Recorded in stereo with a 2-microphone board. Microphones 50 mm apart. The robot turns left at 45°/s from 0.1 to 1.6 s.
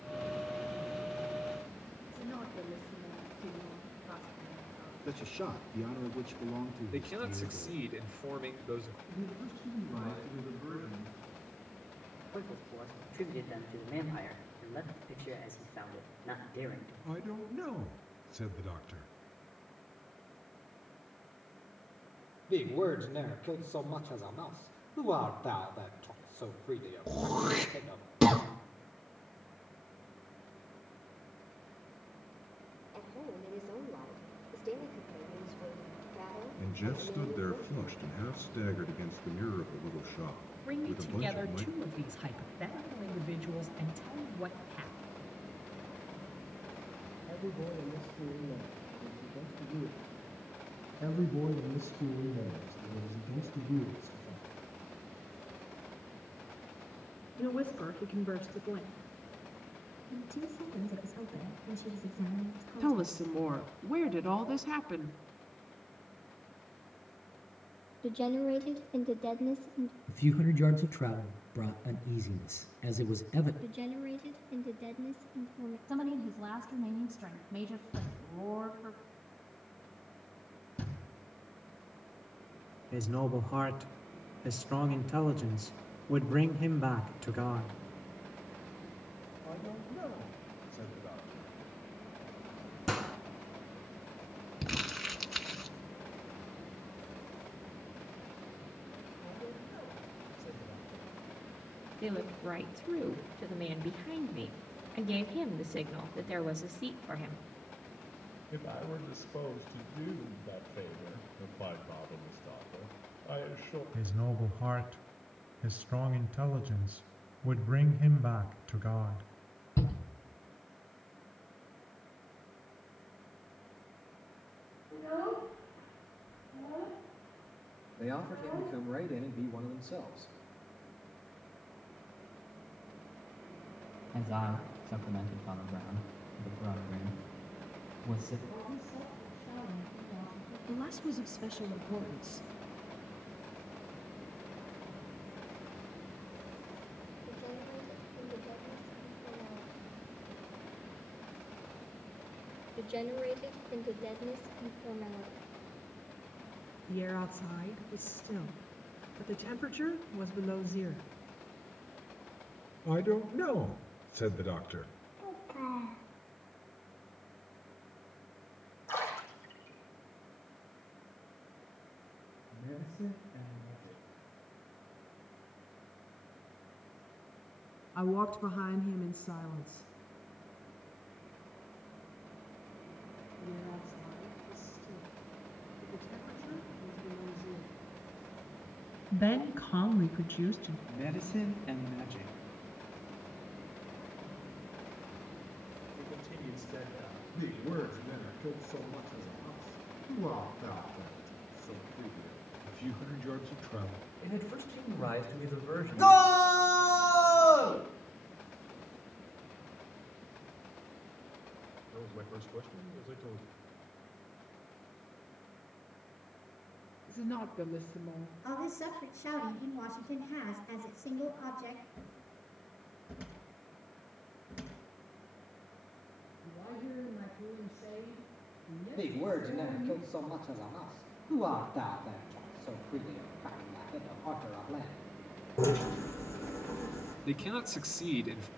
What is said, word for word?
Such a shot, the honor of which belonged to. They cannot succeed in forming those. In the first human life, it was a virgin. Purple Force attributed them to the vampire and left the picture as he found it, not daring to. I don't know, said the doctor. The words ne'er killed so much as a mouse. Who art thou that talkest so freely of head of? At home, in his own life, his daily companions were cattle. And Jeff stood there flushed and half staggered against the mirror of the little shop. Bring together of two of these hypothetical individuals and tell me what happened. Every boy in this school knows it is against the rules. Every boy in this school knows that it is against the rules. In a whisper, he conversed with Lynn. In two seconds it was open, and she was examining its content. Tell us some more. Where did all this happen? Degenerated into deadness and... A few hundred yards of travel brought uneasiness, as it was evident. Degenerated into deadness and torment. Summoning his last remaining strength, Major Flint roared for... His noble heart, his strong intelligence, would bring him back to God. I don't know, said the doctor. They looked right through to the man behind me and gave him the signal that there was a seat for him. If I were disposed to do that favor, replied Baba Mustafa, I assure his noble heart, his strong intelligence, would bring him back to God. No? What? They offered him to come right in and be one of themselves. His eye, supplemented Father Brown, the bridegroom, was sick. The last was of special importance. Degenerated into deadness and formality. The air outside was still, but the temperature was below zero. I don't know, said the doctor. Okay. Medicine and magic. I walked behind him in silence. The air outside was still, but the temperature was below zero. Ben calmly produced medicine and magic. He continued steadfast. These words never killed so much as a mouse. Who art thou that so freely? A few hundred yards of travel. It had first given rise to his aversion. Goal! That was my first question, as I told you. This is not bellissimo. All this separate shouting in Washington has as its single object. Do I hear my feeling saved? These words never killed so much as a mouse. Who art thou that talks so freely of cracking the head of Arthur of Land? They cannot succeed in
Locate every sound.
2.1 s a woman speaking: 20° right (ahead or behind), 2.5 m
5.0 s a man speaking: 10° right (ahead or behind), 1.4 m
6.9 s a man speaking: 30° right (ahead or behind), 1.2 m
9.1 s a man speaking: 15° right (ahead or behind), 9 m
12.3 s a man speaking: 40° left (ahead or behind), 8 m
17.0 s a man speaking: 10° right (ahead or behind), 1.2 m
22.5 s a man speaking: 30° left (ahead or behind), 5 m
27.1 s throat clearing: 10° right (ahead or behind), 2.5 m
32.9 s a woman speaking: centre (ahead or behind), 7.5 m
36.6 s a man speaking: 50° left (ahead or behind), 2.5 m
40.6 s a man speaking: 20° right (ahead or behind), 1.2 m
47.3 s a man speaking: 15° left (ahead or behind), 2.5 m
51.0 s a man speaking: 60° left (ahead or behind), 5.5 m
57.4 s a woman speaking: 30° left (ahead or behind), 1.7 m
60.1 s a woman speaking: 70° left (ahead or behind), 6.5 m
62.8 s a woman speaking: 15° right (ahead or behind), 1.0 m
68.0 s a woman speaking: 10° left (ahead or behind), 4 m
70.1 s a man speaking: 55° left (ahead or behind), 2 m
73.6 s a woman speaking: 30° right (ahead or behind), 3 m
75.9 s a woman speaking: 25° right (ahead or behind), 4 m
77.9 s knocking: 20° left (ahead or behind), 4 m
82.9 s a man speaking: 5° right (ahead or behind), 1.8 m
89.4 s a man speaking: 25° left (ahead or behind), 9 m
92.9 s a gunshot: 5° right (ahead or behind), 1.7 m
94.6 s crumpling: centre (ahead or behind), 1.2 m
99.2 s a man speaking: 55° left (ahead or behind), 7.5 m
102.0 s a woman speaking: 10° right (ahead or behind), 2.5 m
108.5 s a man speaking: 50° left (ahead or behind), 3.5 m
113.9 s a man speaking: 35° right (ahead or behind), 1.3 m
119.8 s a shout: 70° left (ahead or behind), 3.5 m
124.9 s a child speaking: 50° left (ahead or behind), 8 m
128.0 s a man speaking: 10° left (ahead or behind), 7 m
134.1 s a man speaking: 20° right (ahead or behind), 4.5 m
138.5 s a woman speaking: 70° left (ahead or behind), 6 m
140.7 s a woman speaking: 10° left (ahead or behind), 2 m
147.3 s a woman speaking: 55° left (ahead or behind), 7 m
152.8 s a woman speaking: 20° right (ahead or behind), 2.5 m
156.9 s a woman speaking: 40° left (ahead or behind), 1.5 m
162.8 s a man speaking: 40° left (ahead or behind), 1.8 m
165.2 s a child speaking: 20° left (ahead or behind), 7.5 m
168.9 s a splash: 50° left (ahead or behind), 5.5 m
172.5 s a man speaking: 70° left (ahead or behind), 9.5 m
177.9 s a woman speaking: 30° left (ahead or behind), 1.3 m
183.4 s a woman speaking: 40° left (ahead or behind), 6 m
189.1 s a woman speaking: 45° left (ahead or behind), 1.5 m
190.9 s a man speaking: 20° left (ahead or behind), 3 m
195.9 s a man speaking: centre (ahead or behind), 7 m
197.3 s a man speaking: 65° left (ahead or behind), 7.5 m
202.7 s a man speaking: 15° left (ahead or behind), 2.5 m
204.2 s a man speaking: 55° left (ahead or behind), 10 m
206.0 s a shout: 60° left (ahead or behind), 8 m
211.9 s a man speaking: 10° right (ahead or behind), 6 m
217.1 s a woman speaking: 25° left (ahead or behind), 2.5 m
218.4 s a woman speaking: 70° left (ahead or behind), 7.5 m
222.0 s a cupboard door: 30° right (ahead or behind), 4 m
226.4 s a woman speaking: 70° left (ahead or behind), 6.5 m
228.9 s a man speaking: 10° left (ahead or behind), 7.5 m
235.6 s a drill: 75° left (ahead or behind), 8.5 m
237.2 s a man speaking: 10° right (ahead or behind), 1.1 m